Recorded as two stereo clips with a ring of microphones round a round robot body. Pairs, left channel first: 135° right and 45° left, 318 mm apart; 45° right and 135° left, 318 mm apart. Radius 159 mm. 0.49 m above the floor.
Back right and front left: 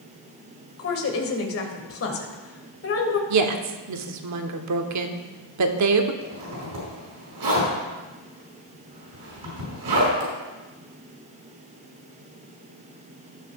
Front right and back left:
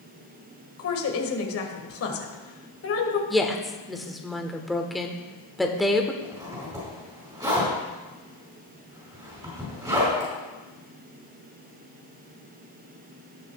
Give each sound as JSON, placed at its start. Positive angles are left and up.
{"t": 0.8, "sound": "a woman speaking", "azimuth_deg": -90, "distance_m": 1.8}
{"t": 3.3, "sound": "a woman speaking", "azimuth_deg": 45, "distance_m": 1.0}
{"t": 6.2, "sound": "a zipper", "azimuth_deg": 60, "distance_m": 5.5}